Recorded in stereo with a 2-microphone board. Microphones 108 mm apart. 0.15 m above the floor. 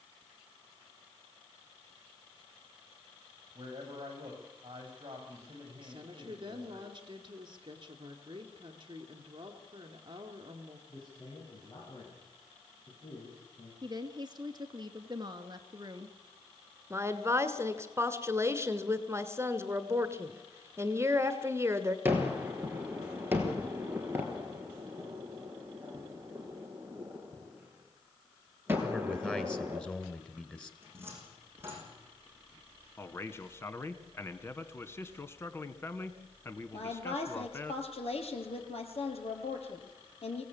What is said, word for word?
Wherever I look, eyes drop and timid hands. The cemetery then lodged into a sketch of our great country and dwelt for an hour or more. This man is not right. It is. He then hastily took leave of them all and left the room. My advice and expostulations with my sons were abortive, and year after year their... Covered with ice, it was only to be dis... I'll raise your salary and endeavor to assist your struggling family, and we will my discuss your affairs... My advice and expostulations with my sons were abortive, and you...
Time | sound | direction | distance
3.5 | a man speaking | 45° right (ahead or behind) | 7.5 m
5.8 | a woman speaking | 45° right (ahead or behind) | 2.5 m
10.9 | a man speaking | 45° left (ahead or behind) | 9.5 m
13.8 | a woman speaking | 40° right (ahead or behind) | 1.7 m
16.9 | a woman speaking | 25° right (ahead or behind) | 1.4 m
22.1 | a gunshot | 20° right (ahead or behind) | 3 m
28.8 | a man speaking | 10° left (ahead or behind) | 1.9 m
30.8 | a cupboard door | 20° right (ahead or behind) | 6.5 m
33.0 | a man speaking | 25° left (ahead or behind) | 1.3 m
36.7 | a woman speaking | 65° left (ahead or behind) | 3.5 m